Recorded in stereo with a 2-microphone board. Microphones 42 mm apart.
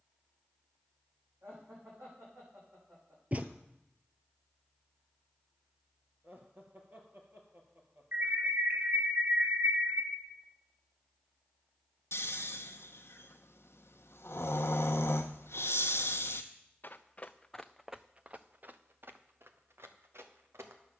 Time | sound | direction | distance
1.4 | laughter | 70° right (ahead or behind) | 7 m
3.3 | a thud | 35° right (ahead or behind) | 0.8 m
6.2 | laughter | 55° right (ahead or behind) | 2.5 m
8.1 | an alarm | 50° right (ahead or behind) | 3.5 m
12.1 | snoring | 75° left (ahead or behind) | 0.9 m
16.8 | running footsteps | 45° left (ahead or behind) | 0.8 m